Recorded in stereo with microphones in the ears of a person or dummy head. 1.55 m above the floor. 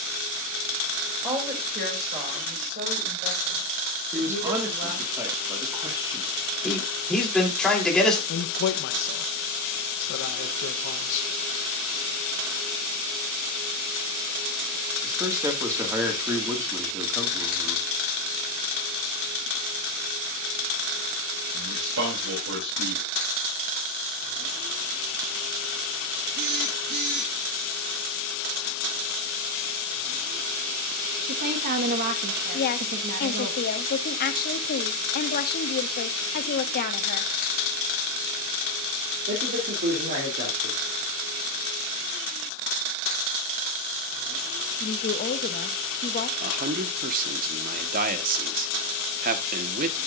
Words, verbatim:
All that Pierre saw was so impressive. He was honest and precise by the question. He, he's been trying to get us... I quite myself, said I after a pause. His first step was to hire three woodsmen to accompany him. I'm responsible for his speed. She placed down in a rocking chair. Yes, answered Theo, looking actually pleased and blushing beautifully as he looked down at her. This is the conclusion I have jumped to. When he grew old enough, he watched. A hundred persons in my diocese have been with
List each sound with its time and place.
1.2 s a woman speaking: 30° right (ahead or behind), 5.5 m; by 5.1 s 50° right (ahead or behind), 6 m
4.1 s a man speaking: 20° right (ahead or behind), 2 m
6.6 s a man speaking: centre (ahead or behind), 4 m
8.3 s a man speaking: 65° left (ahead or behind), 1.1 m
15.0 s a man speaking: 10° right (ahead or behind), 2 m
21.5 s a man speaking: 70° right (ahead or behind), 4 m
26.4 s a phone buzzing: 55° right (ahead or behind), 2.5 m
31.2 s a woman speaking: 45° right (ahead or behind), 1.7 m
32.5 s a woman speaking: 50° left (ahead or behind), 1.2 m
39.3 s a man speaking: 50° right (ahead or behind), 3 m
44.8 s a woman speaking: 40° left (ahead or behind), 1.0 m
46.4 s a man speaking: 50° right (ahead or behind), 1.5 m